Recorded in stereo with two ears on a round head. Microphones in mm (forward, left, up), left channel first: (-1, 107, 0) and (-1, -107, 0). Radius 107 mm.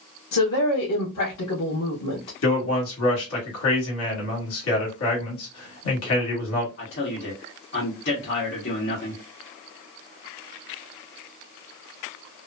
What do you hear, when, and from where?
0.3 s a woman speaking: 80° left, 0.9 m
2.4 s a man speaking: 65° left (ahead or behind), 1.6 m
6.8 s a man speaking: 50° left (ahead or behind), 1.3 m